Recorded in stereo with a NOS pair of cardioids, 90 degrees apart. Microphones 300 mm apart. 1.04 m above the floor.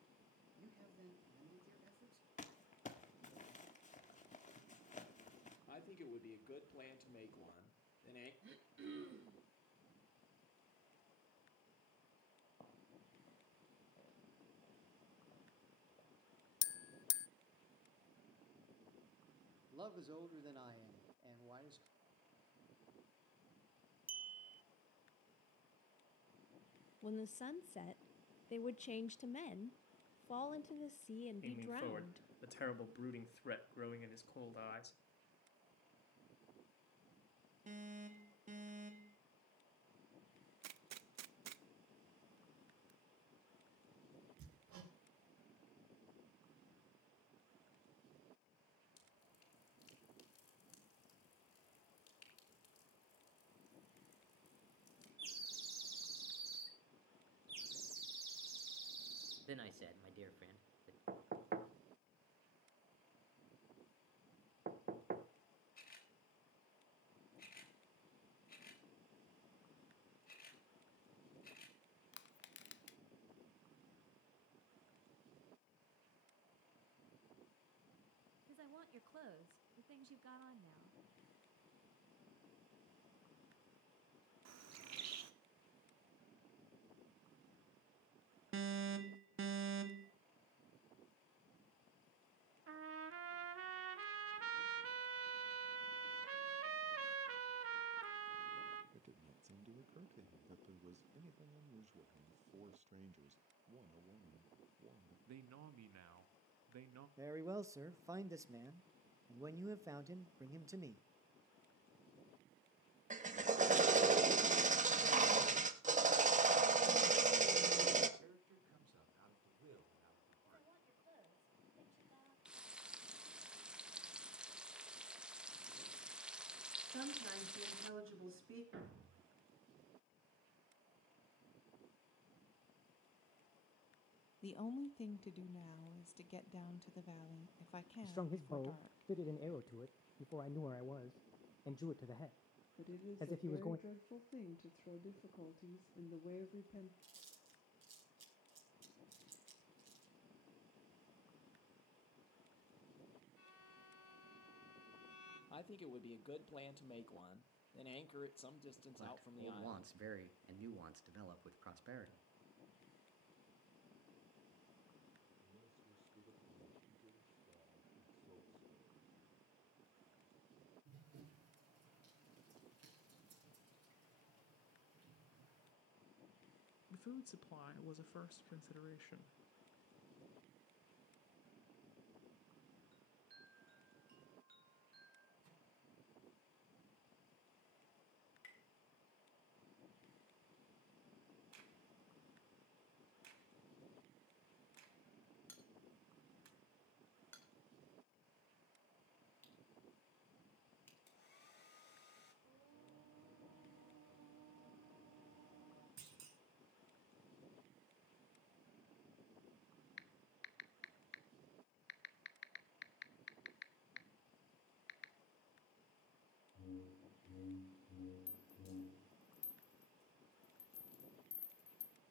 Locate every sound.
0.6 s a man speaking: 30° right, 2.5 m
2.4 s crumpling: 25° left, 1.9 m
5.7 s a man speaking: 30° left, 3 m
8.4 s throat clearing: 40° right, 6 m
12.6 s footsteps: 20° left, 4.5 m
16.6 s a bell: 55° left, 0.5 m
19.7 s a man speaking: 15° right, 2 m
24.1 s a clink: 30° right, 0.6 m
27.0 s a woman speaking: 25° left, 0.7 m
31.4 s a man speaking: 35° left, 1.9 m
37.7 s an alarm: 25° right, 3 m
40.6 s a gunshot: 60° right, 0.7 m
44.4 s hammering: 65° right, 4 m
49.0 s dripping: 55° left, 4.5 m
55.2 s a bird: 35° right, 6.5 m
59.5 s a man speaking: 50° right, 1.8 m
61.1 s knocking: 30° right, 1.3 m
65.8 s a camera shutter: 30° left, 4 m
72.1 s crushing: 40° left, 0.6 m
78.5 s a woman speaking: 50° right, 1.0 m
84.5 s a bird: 60° right, 1.4 m
88.5 s an alarm: 45° right, 1.7 m
92.7 s a trumpet: 50° right, 1.7 m
98.9 s a man speaking: 25° right, 1.1 m
105.3 s a man speaking: 60° right, 1.1 m
107.2 s a man speaking: 10° right, 1.2 m
113.1 s a drill: 25° right, 1.6 m
118.2 s a man speaking: 50° right, 4.5 m
120.4 s a woman speaking: 25° right, 6 m
122.5 s frying: 5° right, 0.6 m
126.9 s a woman speaking: 45° right, 5.5 m
128.7 s a thud: 45° right, 3 m
134.4 s a woman speaking: 20° left, 0.9 m
138.0 s a man speaking: 15° left, 0.6 m
142.8 s a woman speaking: 25° left, 1.5 m
147.0 s chewing: 40° right, 6 m
153.4 s a violin: 55° left, 3.5 m
155.5 s a man speaking: 20° left, 1.2 m
159.0 s a man speaking: 50° right, 1.7 m
165.4 s a man speaking: 20° right, 4.5 m
170.8 s running footsteps: 50° right, 5.5 m
176.9 s a woman speaking: 50° left, 1.0 m
182.9 s a chime: 30° right, 2.5 m
185.4 s a microwave: 55° right, 6.5 m
188.4 s tapping: 45° left, 3.5 m
191.5 s a crack: 65° right, 2.5 m
195.5 s a bell: 5° left, 3.5 m
201.1 s a hair dryer: 35° left, 2.5 m
202.4 s singing: 70° right, 2 m
206.0 s a clunk: 65° right, 4 m
210.0 s typing on a keyboard: 35° left, 0.9 m
216.6 s a whoosh: 40° left, 1.7 m
218.3 s a rattle: 65° left, 1.6 m